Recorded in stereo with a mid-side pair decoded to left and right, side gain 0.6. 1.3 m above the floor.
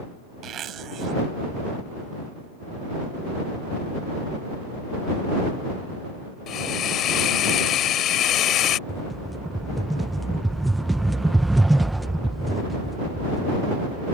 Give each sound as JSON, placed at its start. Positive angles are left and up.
{"t": 0.4, "sound": "a zipper", "azimuth_deg": -50}
{"t": 6.5, "sound": "a hiss", "azimuth_deg": 55}
{"t": 8.9, "sound": "a rattle", "azimuth_deg": -10}